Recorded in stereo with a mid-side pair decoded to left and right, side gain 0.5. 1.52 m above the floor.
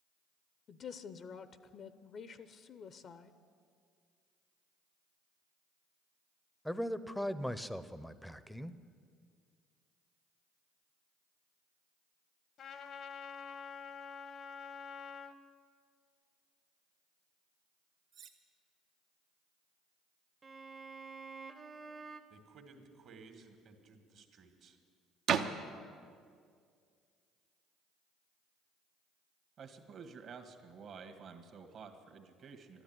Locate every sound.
0.7 s a woman speaking: 50° left, 0.8 m
6.7 s a man speaking: 5° left, 0.7 m
12.6 s a trumpet: 55° left, 1.0 m
18.1 s cutlery clinking: 60° right, 1.8 m
20.4 s a violin: 30° right, 1.0 m
22.3 s a man speaking: 60° right, 2 m
25.3 s a door slam: 65° right, 1.0 m
29.6 s a man speaking: 55° right, 1.8 m